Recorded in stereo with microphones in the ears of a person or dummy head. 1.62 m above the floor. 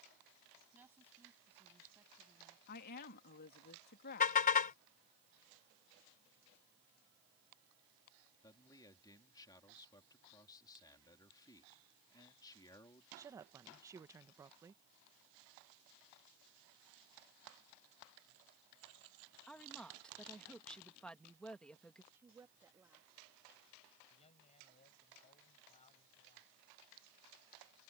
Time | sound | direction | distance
0.7 | a woman speaking | 10° right (ahead or behind) | ?
2.7 | a woman speaking | 50° left (ahead or behind) | ?
4.2 | a car horn | 45° left (ahead or behind) | ?
8.4 | a man speaking | 20° left (ahead or behind) | ?
13.2 | a woman speaking | 15° right (ahead or behind) | ?
19.5 | a woman speaking | 5° left (ahead or behind) | ?
22.1 | a woman speaking | 15° right (ahead or behind) | ?
24.1 | a man speaking | 35° left (ahead or behind) | ?